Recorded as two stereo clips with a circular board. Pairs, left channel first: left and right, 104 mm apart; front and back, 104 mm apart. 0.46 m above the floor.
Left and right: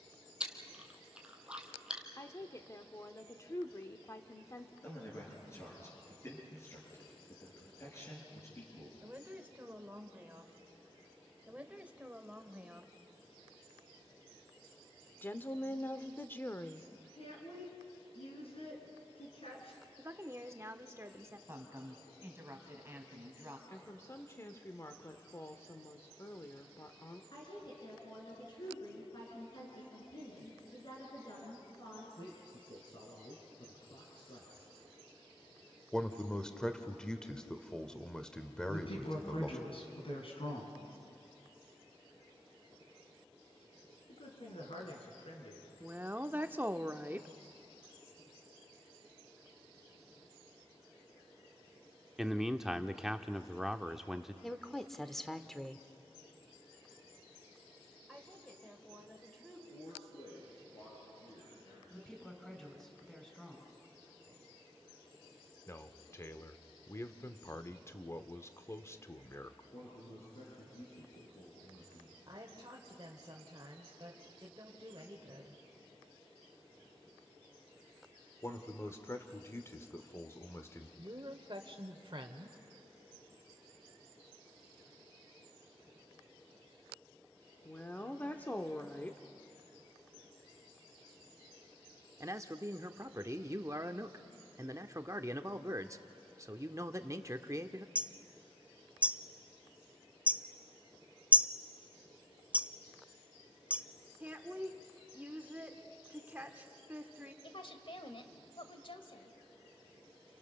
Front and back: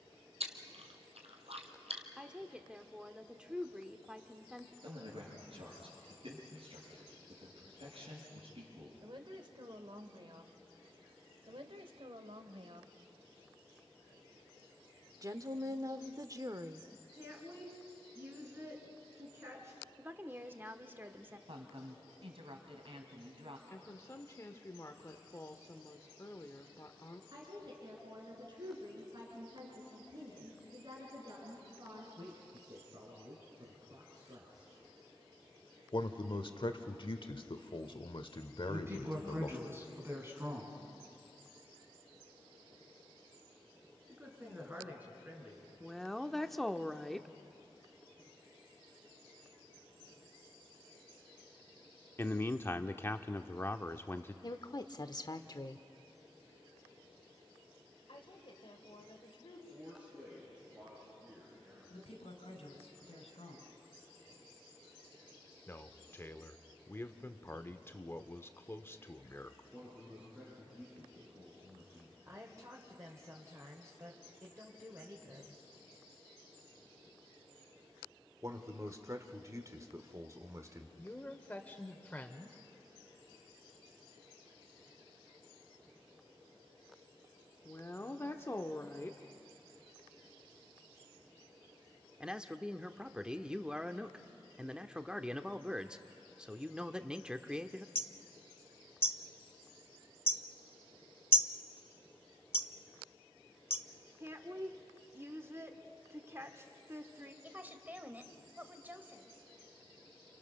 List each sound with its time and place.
0.4 s chewing: 170° right, 2 m
2.2 s a woman speaking: 110° left, 1.0 m
4.8 s a man speaking: 155° left, 7.5 m
9.0 s a woman speaking: 160° right, 1.9 m
11.5 s a woman speaking: 165° right, 1.5 m
15.2 s a woman speaking: 150° left, 0.9 m
17.2 s a woman speaking: 115° left, 5.5 m
20.0 s a woman speaking: 130° right, 1.1 m
21.5 s a woman speaking: 155° right, 3 m
23.7 s a woman speaking: 45° left, 1.0 m
27.3 s a woman speaking: 135° left, 5.5 m
32.2 s a man speaking: 130° left, 4.5 m
35.9 s a man speaking: 10° left, 1.2 m
38.7 s a man speaking: 115° left, 5 m
44.1 s a man speaking: 105° left, 5.5 m
45.8 s a woman speaking: 85° right, 0.8 m
52.2 s a man speaking: 10° right, 0.8 m
54.4 s a woman speaking: 5° left, 1.0 m
58.1 s a woman speaking: 5° left, 2 m
59.7 s a man speaking: 105° left, 8 m
61.9 s a man speaking: 5° left, 4 m
65.7 s a man speaking: 50° left, 0.9 m
69.7 s a man speaking: 100° left, 6.5 m
72.3 s a woman speaking: 125° right, 2 m
78.4 s a man speaking: 140° left, 1.6 m
81.0 s a woman speaking: 70° right, 1.2 m
87.7 s a woman speaking: 35° left, 1.0 m
92.2 s a man speaking: 105° right, 0.8 m
98.0 s hammering: 15° right, 0.7 m
104.2 s a woman speaking: 145° right, 1.5 m
107.4 s a woman speaking: 110° left, 1.7 m